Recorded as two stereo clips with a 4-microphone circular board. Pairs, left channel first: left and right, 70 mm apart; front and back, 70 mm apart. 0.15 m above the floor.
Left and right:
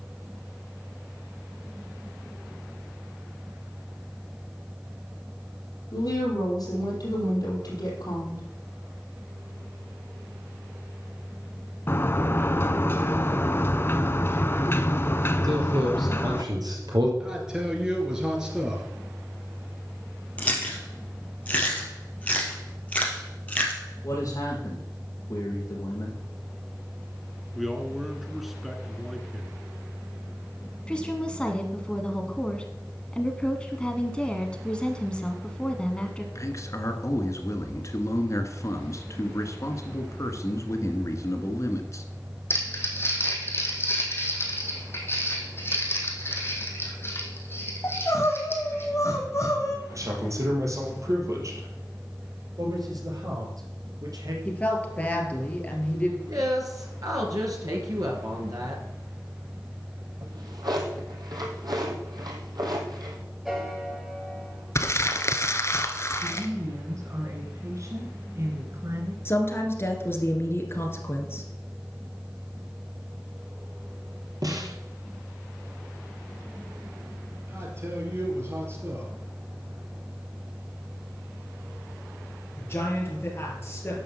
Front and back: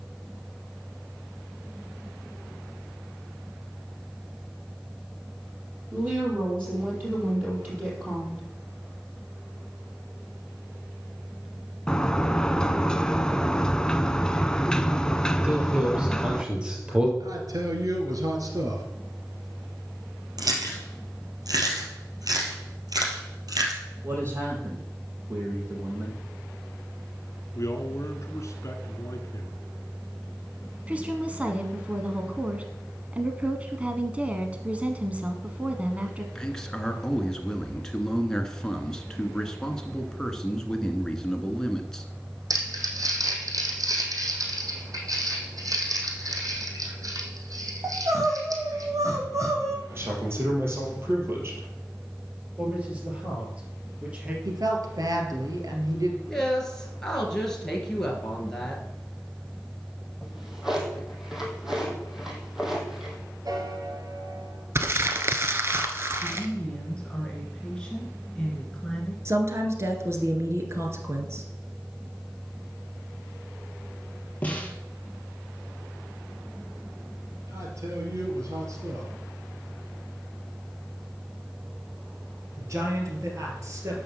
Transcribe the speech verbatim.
Julia rose and went to the window to get calmed. Still feels options. Paul? I tell you, it was hot stuff. What has happened? Queried the woman. We all learned to respect and like him. Tristram was cited before the whole court, and reproached with having dared to present himself before them after... Banks are always willing to loan their funds to responsible persons within reasonable limits. I shall consider myself privileged. For it is the heart, which he felt badly, and he did... Yes, I'll just take you up on that. Sometimes death was the immediate consequence. I tell you, it was hot stuff. The giant with the axe stepped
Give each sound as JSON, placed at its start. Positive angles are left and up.
{"t": 5.9, "sound": "a woman speaking", "azimuth_deg": 115, "distance_m": 5.0}
{"t": 11.9, "sound": "a sliding door", "azimuth_deg": 70, "distance_m": 0.6}
{"t": 15.4, "sound": "a man speaking", "azimuth_deg": -105, "distance_m": 3.5}
{"t": 17.2, "sound": "a man speaking", "azimuth_deg": -170, "distance_m": 2.0}
{"t": 20.4, "sound": "chewing", "azimuth_deg": 160, "distance_m": 2.5}
{"t": 24.0, "sound": "a man speaking", "azimuth_deg": 130, "distance_m": 5.0}
{"t": 27.5, "sound": "a man speaking", "azimuth_deg": -5, "distance_m": 1.4}
{"t": 30.9, "sound": "a woman speaking", "azimuth_deg": 145, "distance_m": 1.2}
{"t": 36.4, "sound": "a man speaking", "azimuth_deg": 80, "distance_m": 1.5}
{"t": 42.5, "sound": "crumpling", "azimuth_deg": 145, "distance_m": 2.5}
{"t": 47.8, "sound": "crying", "azimuth_deg": 135, "distance_m": 2.5}
{"t": 49.9, "sound": "a man speaking", "azimuth_deg": -130, "distance_m": 3.5}
{"t": 52.6, "sound": "a man speaking", "azimuth_deg": -110, "distance_m": 3.0}
{"t": 54.5, "sound": "a woman speaking", "azimuth_deg": 160, "distance_m": 3.0}
{"t": 56.3, "sound": "a woman speaking", "azimuth_deg": -80, "distance_m": 2.5}
{"t": 60.2, "sound": "a drawer", "azimuth_deg": -95, "distance_m": 2.5}
{"t": 63.5, "sound": "a piano", "azimuth_deg": -175, "distance_m": 2.5}
{"t": 64.8, "sound": "crumpling", "azimuth_deg": 130, "distance_m": 1.1}
{"t": 66.2, "sound": "a woman speaking", "azimuth_deg": -75, "distance_m": 2.0}
{"t": 69.2, "sound": "a woman speaking", "azimuth_deg": 140, "distance_m": 2.5}
{"t": 74.4, "sound": "a snare drum", "azimuth_deg": -65, "distance_m": 1.9}
{"t": 77.5, "sound": "a man speaking", "azimuth_deg": -140, "distance_m": 3.0}
{"t": 82.6, "sound": "a man speaking", "azimuth_deg": 140, "distance_m": 4.0}